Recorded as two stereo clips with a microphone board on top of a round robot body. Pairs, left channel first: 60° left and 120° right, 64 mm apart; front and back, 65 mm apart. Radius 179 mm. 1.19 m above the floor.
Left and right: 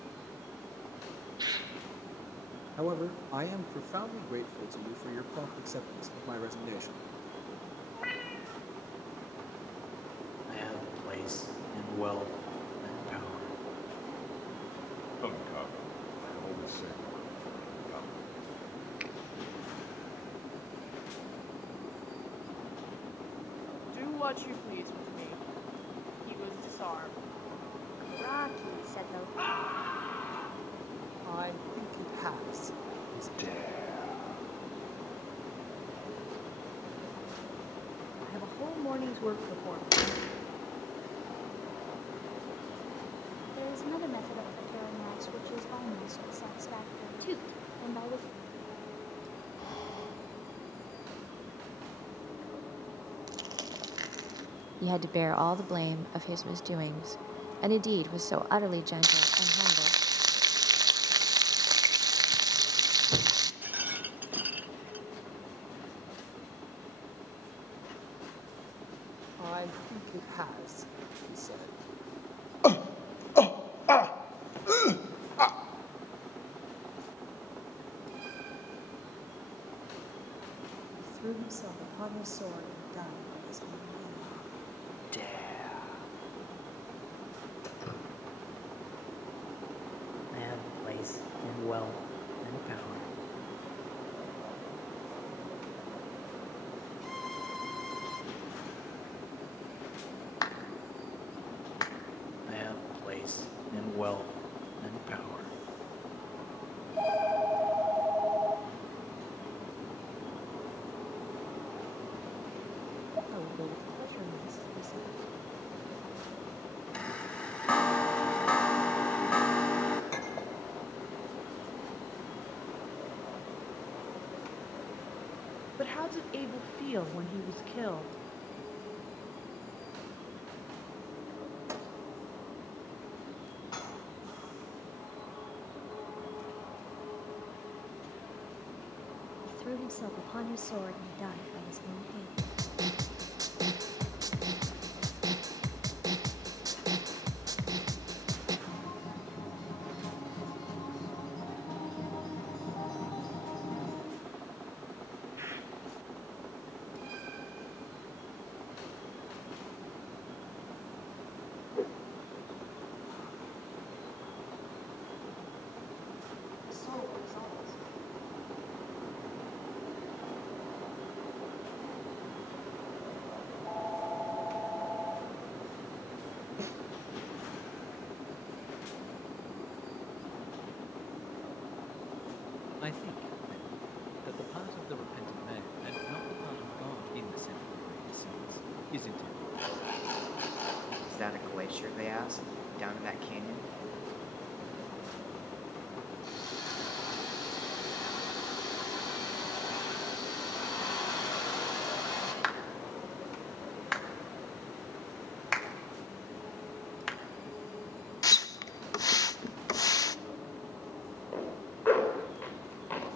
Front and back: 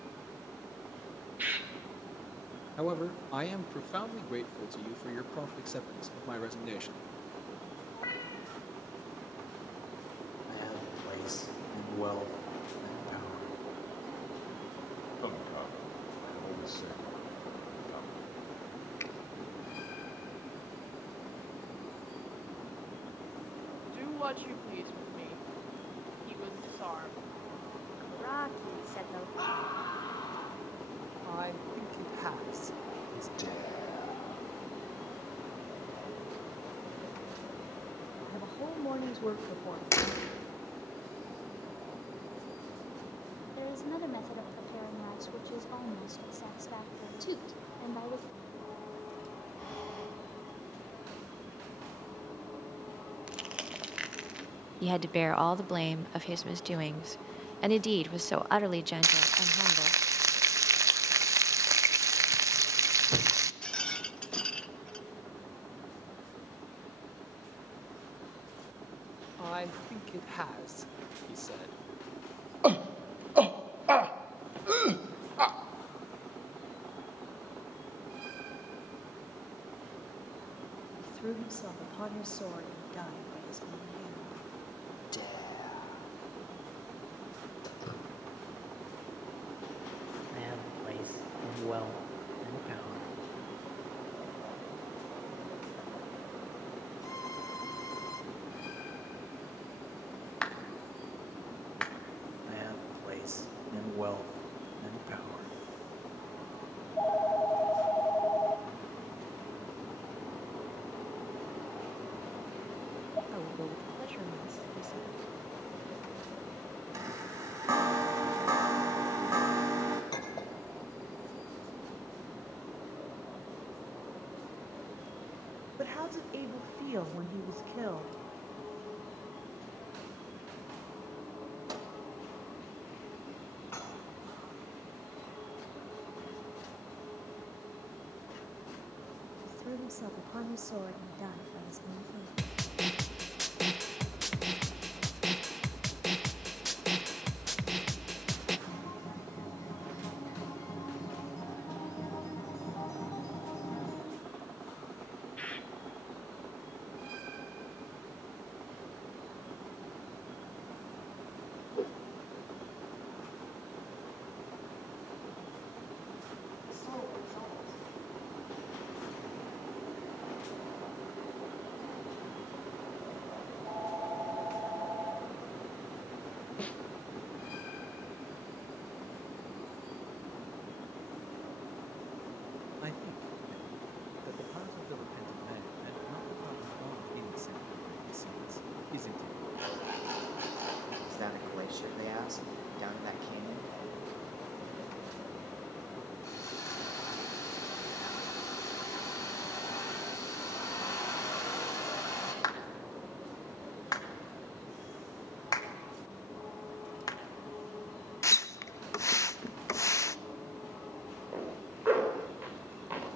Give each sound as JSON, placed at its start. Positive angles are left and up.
{"t": 1.4, "sound": "a bird", "azimuth_deg": -115, "distance_m": 3.0}
{"t": 2.8, "sound": "a man speaking", "azimuth_deg": -80, "distance_m": 1.1}
{"t": 7.9, "sound": "a cat meowing", "azimuth_deg": -25, "distance_m": 2.5}
{"t": 10.5, "sound": "a man speaking", "azimuth_deg": -15, "distance_m": 3.5}
{"t": 15.2, "sound": "a man speaking", "azimuth_deg": 5, "distance_m": 2.5}
{"t": 19.0, "sound": "a finger snap", "azimuth_deg": -45, "distance_m": 1.1}
{"t": 23.9, "sound": "a woman speaking", "azimuth_deg": 115, "distance_m": 1.2}
{"t": 28.0, "sound": "a woman speaking", "azimuth_deg": 45, "distance_m": 0.8}
{"t": 29.4, "sound": "a scream", "azimuth_deg": 0, "distance_m": 5.0}
{"t": 31.2, "sound": "a man speaking", "azimuth_deg": -145, "distance_m": 1.1}
{"t": 33.4, "sound": "whispering", "azimuth_deg": 0, "distance_m": 0.8}
{"t": 38.3, "sound": "a woman speaking", "azimuth_deg": 5, "distance_m": 2.5}
{"t": 39.9, "sound": "a door slam", "azimuth_deg": 50, "distance_m": 2.5}
{"t": 43.6, "sound": "a woman speaking", "azimuth_deg": 30, "distance_m": 1.1}
{"t": 47.2, "sound": "a woman speaking", "azimuth_deg": 0, "distance_m": 1.5}
{"t": 49.6, "sound": "breathing", "azimuth_deg": 80, "distance_m": 9.5}
{"t": 53.3, "sound": "crushing", "azimuth_deg": -105, "distance_m": 1.2}
{"t": 54.8, "sound": "a woman speaking", "azimuth_deg": -90, "distance_m": 0.5}
{"t": 59.0, "sound": "frying", "azimuth_deg": -140, "distance_m": 0.6}
{"t": 63.6, "sound": "a rattle", "azimuth_deg": -70, "distance_m": 0.6}
{"t": 69.4, "sound": "a man speaking", "azimuth_deg": -85, "distance_m": 1.2}
{"t": 72.6, "sound": "a shout", "azimuth_deg": 115, "distance_m": 1.2}
{"t": 81.0, "sound": "a woman speaking", "azimuth_deg": -75, "distance_m": 2.5}
{"t": 85.1, "sound": "whispering", "azimuth_deg": -5, "distance_m": 1.0}
{"t": 87.6, "sound": "dripping", "azimuth_deg": 15, "distance_m": 2.5}
{"t": 90.3, "sound": "a man speaking", "azimuth_deg": 115, "distance_m": 1.4}
{"t": 97.0, "sound": "a violin", "azimuth_deg": -25, "distance_m": 1.9}
{"t": 100.4, "sound": "a clap", "azimuth_deg": 75, "distance_m": 2.0}
{"t": 102.5, "sound": "a man speaking", "azimuth_deg": 130, "distance_m": 1.7}
{"t": 106.8, "sound": "a phone ringing", "azimuth_deg": -60, "distance_m": 1.0}
{"t": 113.3, "sound": "a woman speaking", "azimuth_deg": -100, "distance_m": 1.6}
{"t": 116.9, "sound": "a chime", "azimuth_deg": 135, "distance_m": 1.9}
{"t": 120.1, "sound": "a clink", "azimuth_deg": 10, "distance_m": 4.5}
{"t": 125.8, "sound": "a woman speaking", "azimuth_deg": 130, "distance_m": 1.6}
{"t": 131.7, "sound": "a microwave", "azimuth_deg": -165, "distance_m": 3.0}
{"t": 133.7, "sound": "dishes clattering", "azimuth_deg": 55, "distance_m": 8.5}
{"t": 139.4, "sound": "a woman speaking", "azimuth_deg": 135, "distance_m": 1.3}
{"t": 142.4, "sound": "a snare drum", "azimuth_deg": -90, "distance_m": 0.5}
{"t": 148.7, "sound": "a guitar", "azimuth_deg": 45, "distance_m": 4.5}
{"t": 155.4, "sound": "a bird", "azimuth_deg": -70, "distance_m": 1.9}
{"t": 161.8, "sound": "a whoosh", "azimuth_deg": 0, "distance_m": 0.5}
{"t": 166.6, "sound": "a woman speaking", "azimuth_deg": 60, "distance_m": 9.5}
{"t": 173.4, "sound": "a phone ringing", "azimuth_deg": 150, "distance_m": 6.5}
{"t": 176.6, "sound": "a snare drum", "azimuth_deg": -70, "distance_m": 1.1}
{"t": 182.8, "sound": "a man speaking", "azimuth_deg": 130, "distance_m": 0.9}
{"t": 189.6, "sound": "an alarm clock", "azimuth_deg": 120, "distance_m": 6.5}
{"t": 191.1, "sound": "a man speaking", "azimuth_deg": 165, "distance_m": 2.5}
{"t": 196.2, "sound": "sawing", "azimuth_deg": 45, "distance_m": 8.5}
{"t": 202.4, "sound": "a clap", "azimuth_deg": -25, "distance_m": 2.5}
{"t": 208.2, "sound": "a splash", "azimuth_deg": 40, "distance_m": 0.5}
{"t": 211.3, "sound": "a zipper", "azimuth_deg": 120, "distance_m": 6.0}